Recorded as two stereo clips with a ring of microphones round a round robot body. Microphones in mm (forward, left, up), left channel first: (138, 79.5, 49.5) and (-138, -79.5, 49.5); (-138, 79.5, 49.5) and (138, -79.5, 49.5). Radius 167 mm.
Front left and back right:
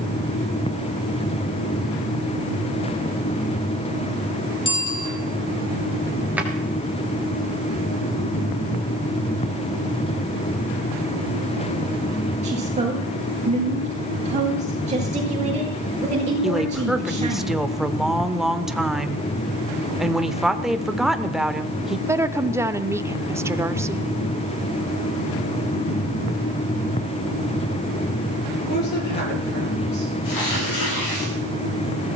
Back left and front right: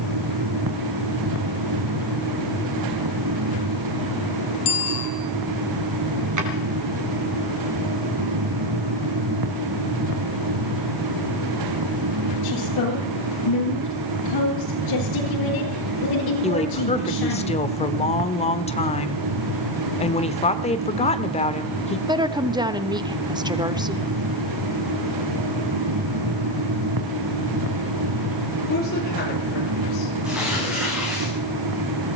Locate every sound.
4.7 s a bicycle bell: 105° left, 8.5 m
6.4 s a drawer: 65° right, 2.5 m
12.4 s a woman speaking: 140° left, 9 m
16.4 s a woman speaking: 125° left, 1.2 m
22.1 s a woman speaking: 80° right, 0.9 m
28.7 s a woman speaking: 90° left, 8.5 m
30.2 s tearing paper: 55° left, 8.5 m